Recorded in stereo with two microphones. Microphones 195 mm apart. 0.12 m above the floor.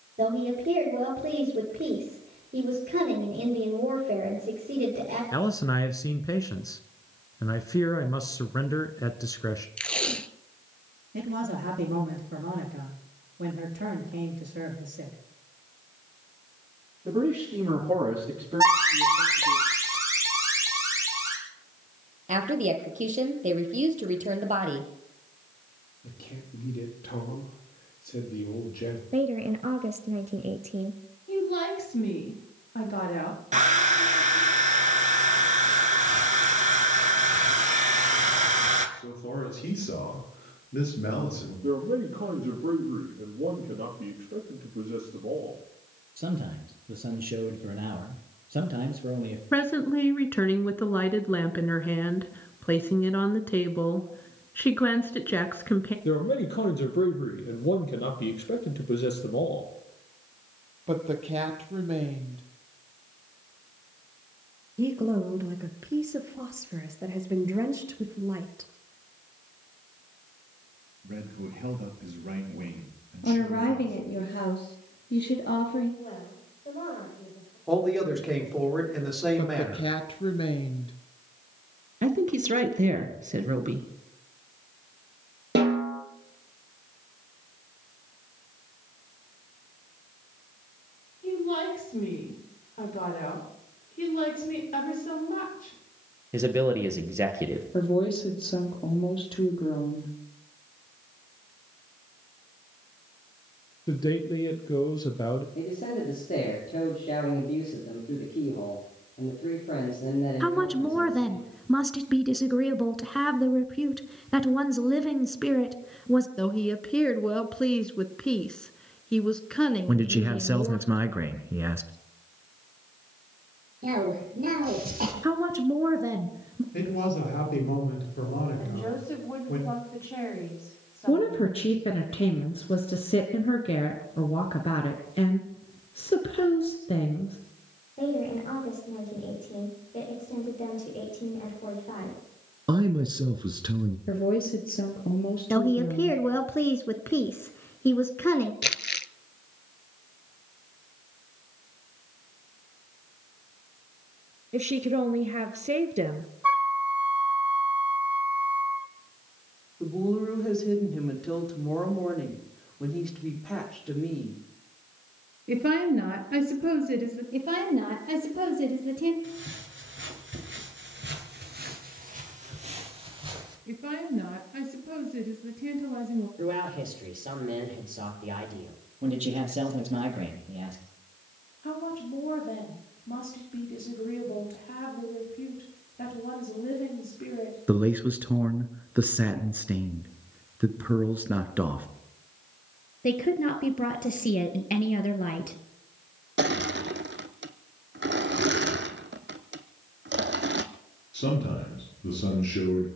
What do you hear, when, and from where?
0.2 s a woman speaking: 55° right (ahead or behind), 7.5 m
5.3 s a man speaking: 20° left (ahead or behind), 1.1 m
9.8 s tape being pulled: 5° left (ahead or behind), 0.9 m
11.1 s a man speaking: 75° right (ahead or behind), 5.5 m
17.1 s a man speaking: 25° right (ahead or behind), 7.5 m
18.6 s an alarm: 20° right (ahead or behind), 5.5 m
22.3 s a woman speaking: 40° right (ahead or behind), 3 m
26.0 s a man speaking: 50° left (ahead or behind), 4.5 m
29.1 s a woman speaking: 35° right (ahead or behind), 1.7 m
31.3 s a woman speaking: 60° left (ahead or behind), 5.5 m
33.5 s a hair dryer: 40° right (ahead or behind), 1.5 m
39.0 s a man speaking: 65° left (ahead or behind), 7 m
41.6 s a man speaking: 55° right (ahead or behind), 6 m
46.2 s a man speaking: 50° right (ahead or behind), 2.5 m
49.5 s a woman speaking: 10° left (ahead or behind), 1.3 m
56.0 s a man speaking: 65° left (ahead or behind), 3 m
60.9 s a woman speaking: 35° right (ahead or behind), 3 m
64.8 s a woman speaking: 15° right (ahead or behind), 2.5 m
71.0 s a man speaking: 65° right (ahead or behind), 5 m
73.2 s a woman speaking: 65° left (ahead or behind), 4.5 m
76.0 s a woman speaking: 40° left (ahead or behind), 9 m
77.7 s a man speaking: centre (ahead or behind), 6.5 m
79.4 s a woman speaking: 30° left (ahead or behind), 1.8 m
82.0 s a woman speaking: 40° right (ahead or behind), 2 m
85.5 s a snare drum: 65° right (ahead or behind), 2.5 m
91.2 s a woman speaking: 45° left (ahead or behind), 8.5 m
96.3 s a man speaking: 15° right (ahead or behind), 2.5 m
97.7 s a woman speaking: 30° left (ahead or behind), 4.5 m
103.9 s a man speaking: 20° left (ahead or behind), 1.9 m
105.5 s a man speaking: 50° left (ahead or behind), 5.5 m
110.4 s a woman speaking: centre (ahead or behind), 1.3 m
116.4 s a woman speaking: 5° left (ahead or behind), 1.1 m
119.9 s a man speaking: 15° right (ahead or behind), 1.1 m
123.8 s a cough: 50° right (ahead or behind), 6 m
125.2 s a woman speaking: 15° right (ahead or behind), 1.8 m
126.7 s a man speaking: 70° left (ahead or behind), 5.5 m
128.6 s a woman speaking: 15° left (ahead or behind), 8.5 m
131.1 s a woman speaking: 30° left (ahead or behind), 1.7 m
138.0 s a woman speaking: 40° left (ahead or behind), 7 m
142.7 s a man speaking: 25° right (ahead or behind), 1.2 m
144.1 s a woman speaking: 50° left (ahead or behind), 2.5 m
145.5 s a woman speaking: 10° left (ahead or behind), 1.3 m
148.6 s crumpling: 60° left (ahead or behind), 0.5 m
154.5 s a woman speaking: 40° right (ahead or behind), 1.6 m
156.4 s a flute: 10° right (ahead or behind), 0.8 m
159.8 s a woman speaking: 5° left (ahead or behind), 6.5 m
165.5 s a woman speaking: 55° right (ahead or behind), 2.5 m
167.3 s a woman speaking: 50° right (ahead or behind), 4 m
169.2 s footsteps: 80° right, 4.5 m; by 173.6 s 25° right (ahead or behind), 5.5 m
173.7 s a woman speaking: 50° right (ahead or behind), 2.5 m
176.4 s a man speaking: 45° right (ahead or behind), 6.5 m
179.0 s a man speaking: 35° right (ahead or behind), 4 m
181.6 s a woman speaking: 50° left (ahead or behind), 7.5 m
187.7 s a man speaking: 10° right (ahead or behind), 1.3 m
193.0 s a woman speaking: 45° left (ahead or behind), 2.5 m
196.4 s crushing: 70° right (ahead or behind), 1.0 m
201.1 s a man speaking: 70° left (ahead or behind), 6 m